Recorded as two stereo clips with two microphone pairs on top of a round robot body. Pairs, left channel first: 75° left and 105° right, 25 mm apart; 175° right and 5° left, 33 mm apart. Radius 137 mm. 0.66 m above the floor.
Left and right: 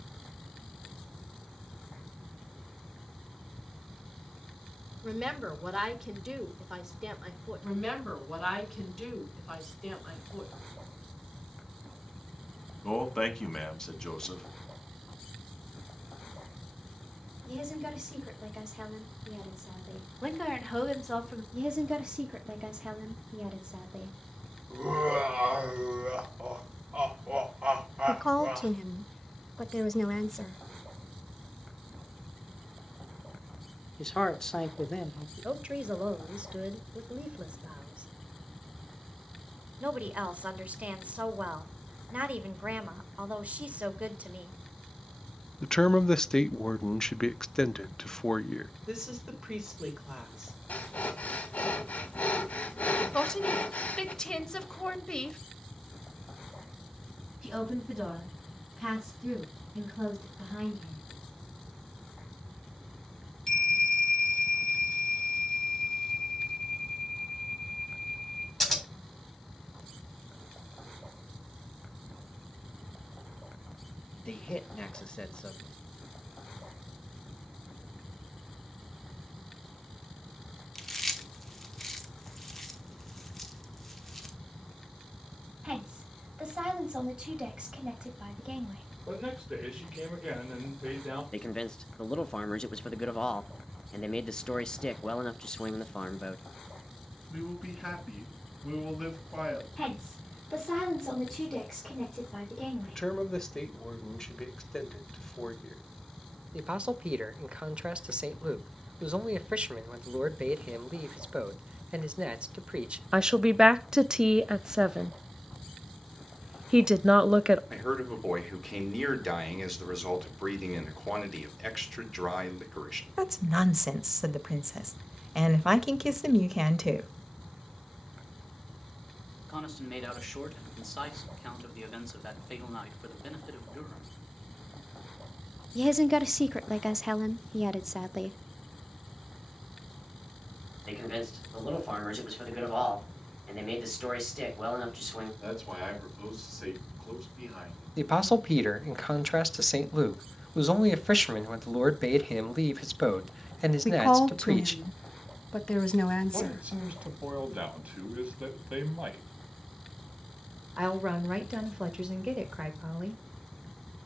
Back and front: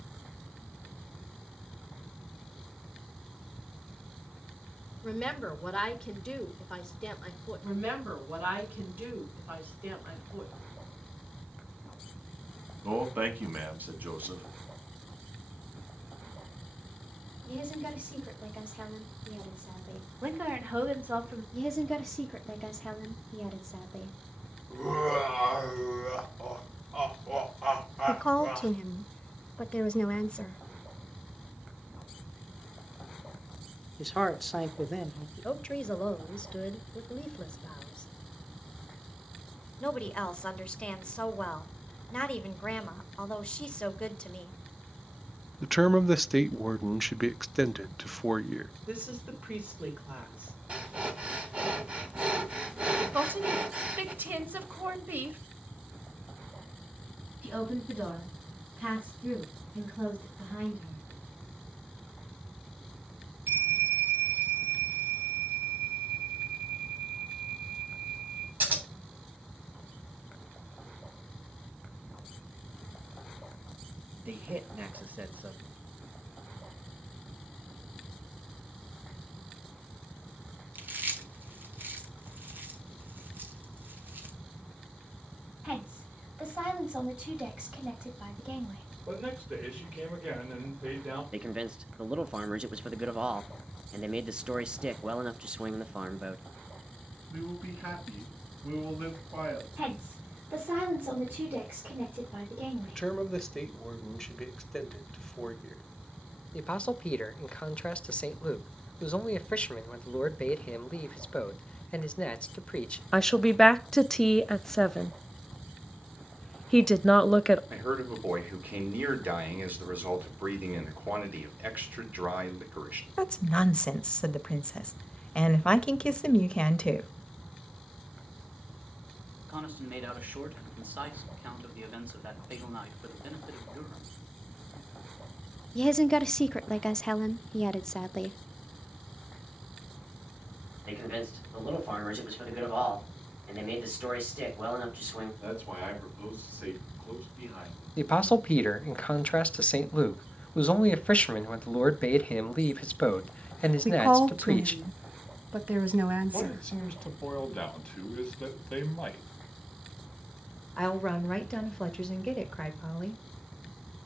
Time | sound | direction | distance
5.0 | a woman speaking | 140° right | 1.2 m
7.6 | a woman speaking | 10° right | 4 m
12.8 | a man speaking | 15° left | 1.5 m
17.5 | a woman speaking | 35° right | 3.5 m
20.2 | a woman speaking | 10° right | 1.5 m
21.5 | a woman speaking | 90° right | 1.1 m
24.7 | laughter | 60° right | 2.5 m
28.1 | a woman speaking | 155° left | 0.7 m
34.0 | a man speaking | 120° left | 0.8 m
35.4 | a woman speaking | 125° right | 1.1 m
39.8 | a woman speaking | 120° right | 1.2 m
45.6 | a man speaking | 110° left | 0.5 m
48.9 | a woman speaking | 35° right | 3 m
50.7 | breathing | 60° left | 0.7 m
53.1 | a woman speaking | 15° left | 1.1 m
57.4 | a woman speaking | 45° right | 4.5 m
63.5 | a bell | 5° left | 0.8 m
68.6 | scissors | 10° right | 3.5 m
74.2 | a man speaking | 30° left | 0.9 m
80.8 | chewing | 5° right | 1.1 m
85.6 | a woman speaking | 50° right | 3.5 m
89.1 | a man speaking | 30° right | 3 m
91.3 | a man speaking | 55° left | 0.6 m
97.3 | a man speaking | 15° right | 6 m
99.8 | a woman speaking | straight ahead | 3 m
102.9 | a man speaking | 125° left | 1.1 m
106.5 | a man speaking | 135° right | 0.9 m
113.1 | a woman speaking | 130° right | 0.6 m
117.7 | a man speaking | 15° right | 1.7 m
123.2 | a woman speaking | 175° right | 0.8 m
129.5 | a man speaking | 15° right | 1.7 m
135.8 | a woman speaking | 175° right | 0.6 m
140.9 | a man speaking | 15° right | 3 m
145.4 | a man speaking | 25° right | 5 m
148.0 | a man speaking | 165° left | 0.7 m
153.8 | a woman speaking | 35° left | 1.0 m
156.3 | a man speaking | 115° right | 1.9 m
160.8 | a woman speaking | 130° right | 1.2 m